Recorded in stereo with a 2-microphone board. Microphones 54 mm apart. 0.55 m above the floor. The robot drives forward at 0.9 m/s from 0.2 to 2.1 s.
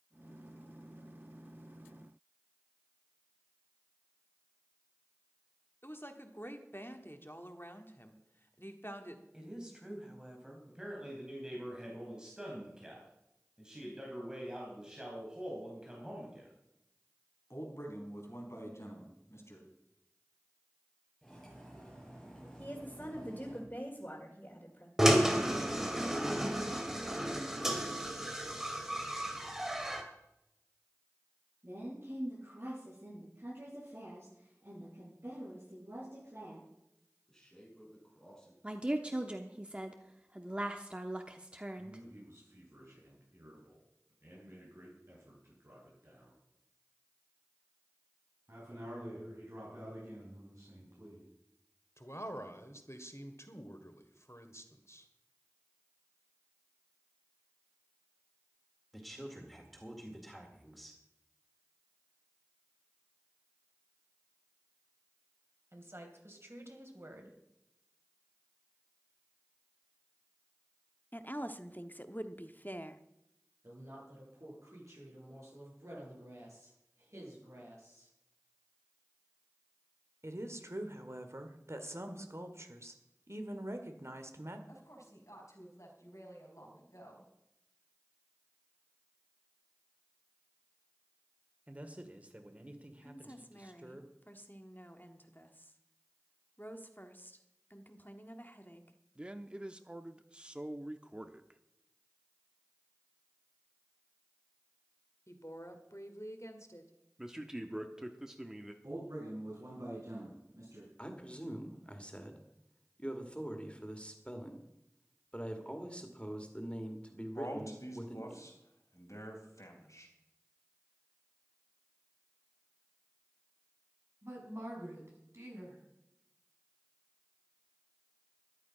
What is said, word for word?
It was like a great bandage all around him, and he found it. It is true, however. Apparently, the new neighbor had only stunned the cat, and she had dug her way out of the shallow hole and come home again. Old Brigham was won by a gentleman, Mister He is the son of the Duke of Bayswater, he added presently. Then came the crisis in the country's affairs, and the Confederacy was declared. The shape of the cross. My dear children, he said, at last our luck has turned. He knew he was feverish and irritable, and he made a great effort to drive it down. Half an hour later, he dropped out again on the same plea. To our eyes, they seem too orderly. For instance, the children have told you the tidings. And Sykes was true to his word. Aunt Allison thinks it wouldn't be fair. He'll not let a poor creature eat a morsel of bread on the grass. His grass. It is true, however, that some sculptures even recognized Mac. Of course he ought to have left Euralia long ago. And thus it is that when anything happens Princess to Mary, disturb... foreseeing no end to this, rose first, and complaining of a headache. Then it is ordered so recorded. He bore up bravely against it. Mister Teabrook took this to mean that Old Brigham was won by a gentleman, Mister I presume, I said, you have authority for this spelling, but I have always supposed the name to be written to these with bluffs, an... and there famished. But Margaret, dear...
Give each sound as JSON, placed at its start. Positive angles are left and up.
{"t": 5.8, "sound": "a woman speaking", "side_deg": 45, "distance_m": 1.5}
{"t": 9.3, "sound": "a woman speaking", "side_deg": -15, "distance_m": 3.5}
{"t": 10.7, "sound": "a man speaking", "side_deg": -15, "distance_m": 3.0}
{"t": 17.5, "sound": "a man speaking", "side_deg": 55, "distance_m": 3.5}
{"t": 21.2, "sound": "cutlery clinking", "side_deg": 5, "distance_m": 7.5}
{"t": 22.6, "sound": "a woman speaking", "side_deg": 40, "distance_m": 2.0}
{"t": 25.0, "sound": "a drill", "side_deg": -5, "distance_m": 1.9}
{"t": 31.6, "sound": "a woman speaking", "side_deg": -45, "distance_m": 9.5}
{"t": 37.3, "sound": "a man speaking", "side_deg": 10, "distance_m": 6.0}
{"t": 38.6, "sound": "a woman speaking", "side_deg": -20, "distance_m": 0.8}
{"t": 41.8, "sound": "a man speaking", "side_deg": -55, "distance_m": 8.0}
{"t": 48.5, "sound": "a man speaking", "side_deg": -60, "distance_m": 5.0}
{"t": 52.0, "sound": "a man speaking", "side_deg": 55, "distance_m": 1.7}
{"t": 58.9, "sound": "a woman speaking", "side_deg": 0, "distance_m": 2.0}
{"t": 65.7, "sound": "a woman speaking", "side_deg": -55, "distance_m": 2.5}
{"t": 71.1, "sound": "a woman speaking", "side_deg": 35, "distance_m": 0.9}
{"t": 73.6, "sound": "a woman speaking", "side_deg": -65, "distance_m": 9.5}
{"t": 80.2, "sound": "a woman speaking", "side_deg": -55, "distance_m": 1.6}
{"t": 84.7, "sound": "a woman speaking", "side_deg": 70, "distance_m": 4.5}
{"t": 91.7, "sound": "a man speaking", "side_deg": -25, "distance_m": 1.9}
{"t": 93.0, "sound": "a woman speaking", "side_deg": 35, "distance_m": 1.3}
{"t": 99.2, "sound": "a man speaking", "side_deg": -20, "distance_m": 0.7}
{"t": 105.3, "sound": "a woman speaking", "side_deg": 65, "distance_m": 1.8}
{"t": 107.2, "sound": "a man speaking", "side_deg": -10, "distance_m": 1.0}
{"t": 108.8, "sound": "a man speaking", "side_deg": -75, "distance_m": 5.0}
{"t": 111.0, "sound": "a man speaking", "side_deg": 20, "distance_m": 2.0}
{"t": 117.3, "sound": "a man speaking", "side_deg": 75, "distance_m": 3.5}
{"t": 124.2, "sound": "a woman speaking", "side_deg": -50, "distance_m": 5.5}